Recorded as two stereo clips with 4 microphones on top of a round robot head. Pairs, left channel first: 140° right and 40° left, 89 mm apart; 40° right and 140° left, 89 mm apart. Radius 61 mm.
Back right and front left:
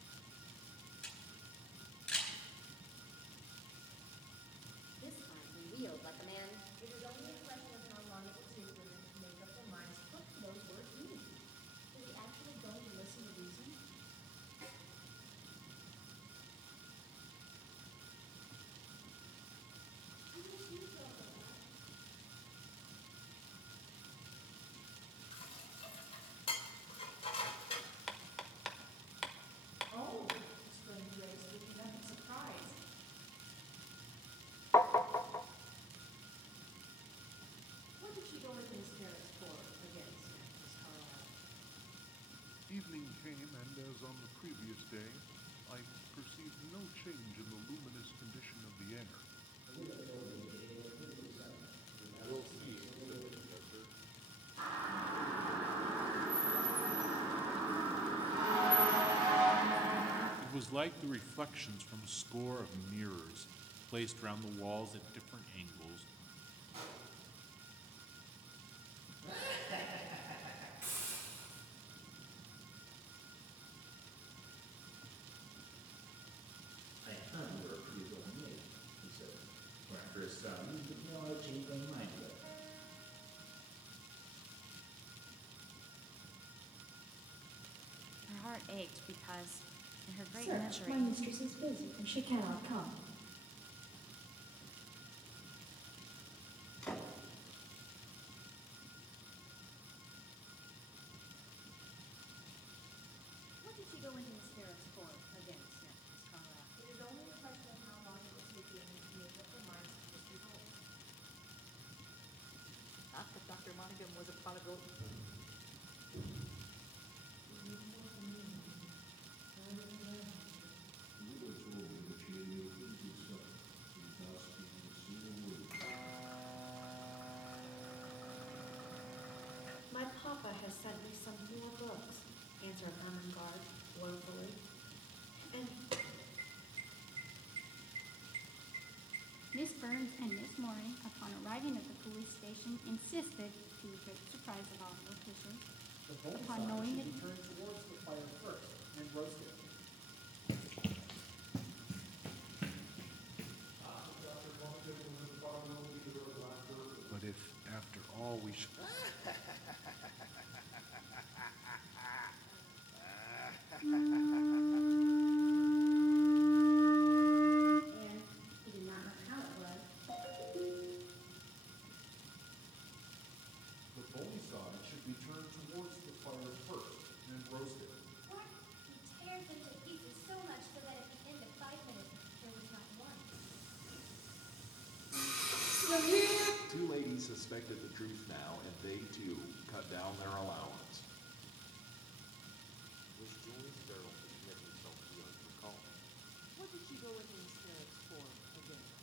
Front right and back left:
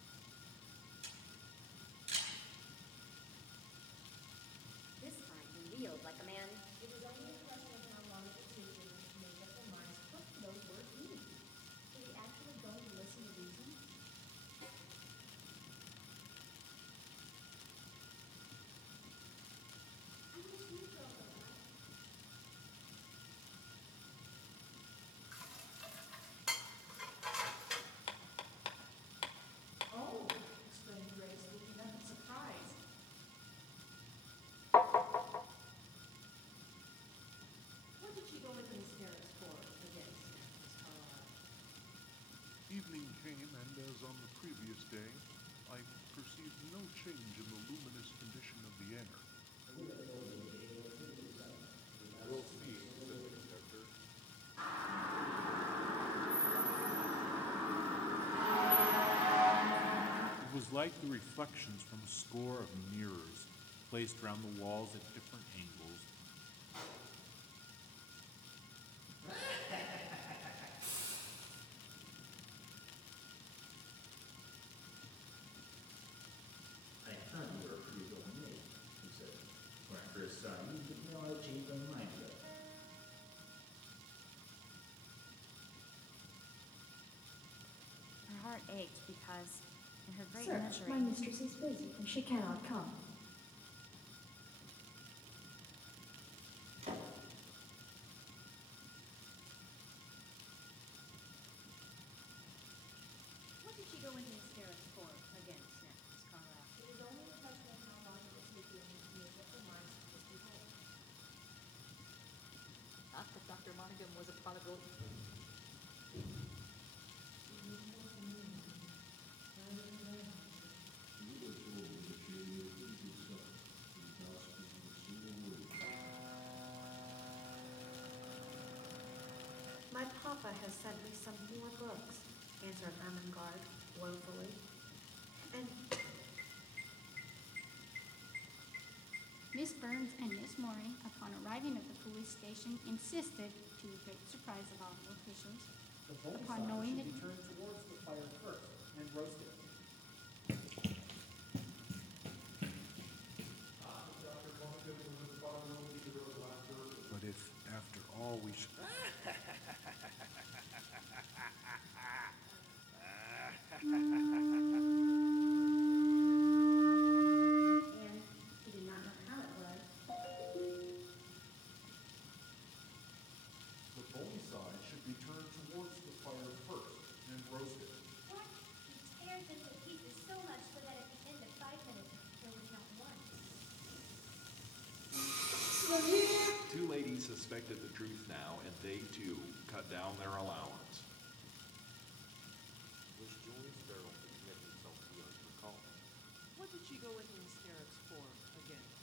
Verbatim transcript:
This time he wheeled like a man. It was only a question of how long it would take them to make up their minds what those words mean. Were they actually going to listen to reason? Oh, exclaimed Grace, looking up in surprise. What did she go into Miss Harris for again, Miss Carlyle? Evening came, and as on the previous day, I perceived no change in the luminous condition of the air. We'll see, said the conductor. It was like the reflections from a score of mirrors placed round the walls at different angles. I hunger for you to me, he said. For after a son, you can all change my mind with. Her heart ached because, in her great Sir, misery, my mistress is busy and she cannot come. What did she go into Miss Harris for again, snapped Miss Carlyle? It is only a question of how long it would take them to make up their minds to this result. Not that Doctor Monaghan was a prodigal. My papa has sent me some more books, answered Ermengarde woefully. And Miss Burns and Miss Morey, upon arriving at the police station, insisted, to the great surprise of all the officials, upon knowing that turned towards the fire first and roasted it. But if, after all, we should... Two ladies suspected the truth now, and they, too, cut down their allowance. Was Julie Sparrow making himself feel recalled? What did she go into Miss Harris for again?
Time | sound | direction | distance
1.0 | a camera shutter | 130° left | 4.5 m
5.0 | a woman speaking | 105° right | 1.8 m
6.8 | a woman speaking | 120° left | 7 m
10.1 | a woman speaking | 80° left | 3.5 m
14.6 | a snare drum | 100° left | 4 m
20.3 | a woman speaking | 40° left | 6 m
25.3 | dishes clattering | 135° right | 1.6 m
28.1 | hammering | 55° right | 1.1 m
29.9 | a woman speaking | 55° left | 7.5 m
34.7 | tapping | 95° right | 0.6 m
38.0 | a woman speaking | 85° left | 4 m
42.7 | a man speaking | 100° right | 0.7 m
49.7 | a man speaking | 20° left | 8 m
52.2 | a man speaking | 20° left | 1.5 m
54.6 | a siren | 60° left | 9.5 m
60.4 | a man speaking | 45° right | 0.7 m
66.7 | a pop | 40° left | 5.5 m
69.2 | laughter | 60° left | 6.5 m
70.8 | a hiss | 95° left | 8.5 m
77.0 | a man speaking | 75° left | 6.5 m
82.4 | a guitar | 90° left | 5 m
88.3 | a woman speaking | 40° right | 0.7 m
90.3 | a woman speaking | 35° left | 2.5 m
96.8 | a door slam | 135° left | 3 m
103.6 | a woman speaking | 110° right | 1.2 m
106.8 | a woman speaking | 105° left | 5 m
113.1 | a man speaking | 85° right | 1.3 m
115.0 | a thud | 25° left | 10 m
117.4 | a woman speaking | 20° left | 9.5 m
121.2 | a man speaking | 90° left | 8.5 m
125.7 | a microwave | 130° left | 1.8 m
129.9 | a woman speaking | 155° right | 1.8 m
135.9 | an alarm | 40° left | 1.5 m
139.5 | a woman speaking | 110° right | 1.1 m
146.1 | a man speaking | 80° left | 3.5 m
150.5 | running footsteps | 160° right | 0.5 m
153.8 | a man speaking | 25° left | 9.5 m
157.1 | a man speaking | 25° right | 0.8 m
158.8 | laughter | 160° right | 0.8 m
163.8 | a flute | 170° left | 1.0 m
167.9 | a woman speaking | 25° left | 2.5 m
170.1 | a ringtone | 5° right | 2.5 m
173.9 | a man speaking | 40° left | 4 m
178.3 | a woman speaking | 75° left | 3 m
183.3 | singing | 125° left | 4.5 m
186.6 | a man speaking | 145° right | 1.4 m
193.2 | a man speaking | 170° right | 1.5 m
196.6 | a woman speaking | 130° right | 1.2 m